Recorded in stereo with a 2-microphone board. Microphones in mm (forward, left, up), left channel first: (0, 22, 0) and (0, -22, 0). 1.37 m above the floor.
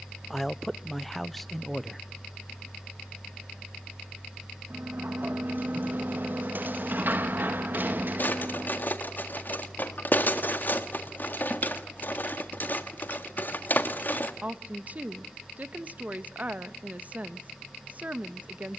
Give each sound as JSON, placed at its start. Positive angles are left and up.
{"t": 0.3, "sound": "a man speaking", "side_deg": 5, "distance_m": 0.7}
{"t": 4.7, "sound": "a sliding door", "side_deg": -55, "distance_m": 1.5}
{"t": 8.2, "sound": "a drawer", "side_deg": 45, "distance_m": 1.7}
{"t": 14.4, "sound": "a woman speaking", "side_deg": -40, "distance_m": 1.1}